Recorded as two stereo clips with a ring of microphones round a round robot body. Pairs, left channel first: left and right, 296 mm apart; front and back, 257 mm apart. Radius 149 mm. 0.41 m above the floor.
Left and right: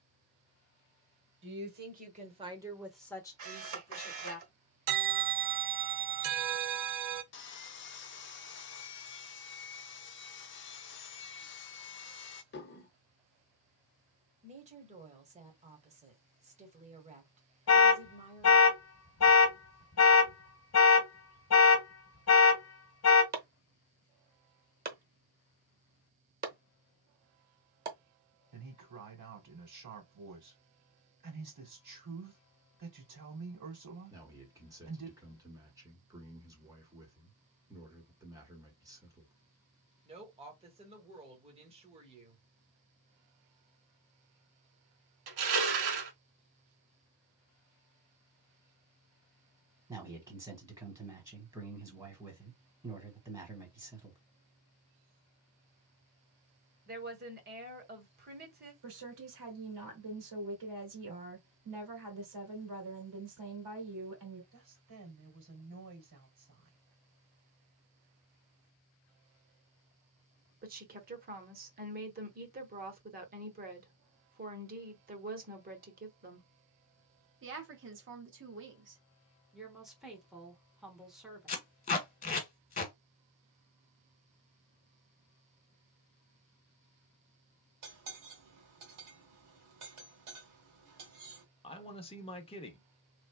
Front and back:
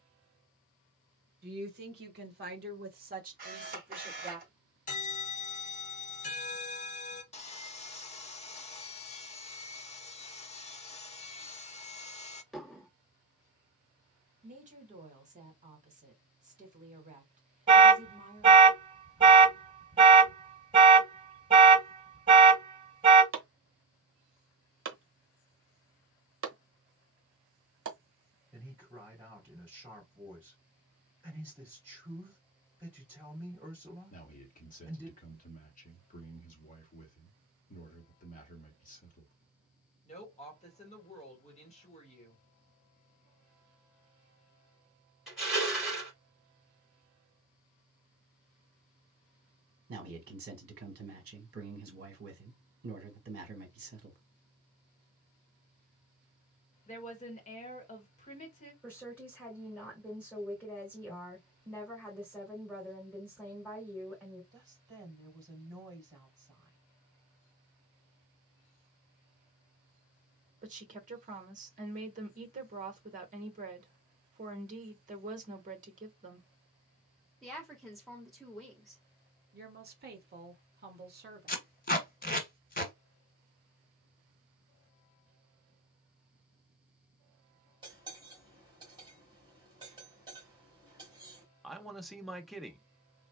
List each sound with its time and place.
1.4 s a woman speaking: 135° right, 1.4 m; by 4.4 s 110° left, 1.1 m
3.4 s a camera shutter: 125° right, 1.4 m
4.9 s a bell: 65° right, 0.5 m
7.3 s sawing: 55° left, 0.7 m
12.5 s dishes clattering: 90° left, 0.7 m
14.4 s a woman speaking: 140° right, 1.4 m
17.7 s an alarm: 120° left, 1.2 m
23.3 s chopping: 145° right, 0.9 m
28.5 s a man speaking: 100° right, 1.9 m
34.1 s a man speaking: 20° right, 1.6 m
40.0 s a woman speaking: 40° right, 1.3 m
45.3 s crushing: 90° right, 1.3 m
49.9 s a man speaking: 160° right, 1.2 m
56.9 s a woman speaking: 50° right, 1.3 m
58.8 s a woman speaking: 95° right, 2 m
64.5 s a woman speaking: 105° right, 2 m
70.6 s a woman speaking: 135° right, 1.0 m
77.4 s a woman speaking: 90° right, 1.2 m
79.5 s a woman speaking: 175° right, 1.3 m
81.5 s tape being pulled: 35° left, 1.6 m
87.8 s cutlery clinking: 105° right, 1.7 m
91.6 s a man speaking: 90° left, 0.8 m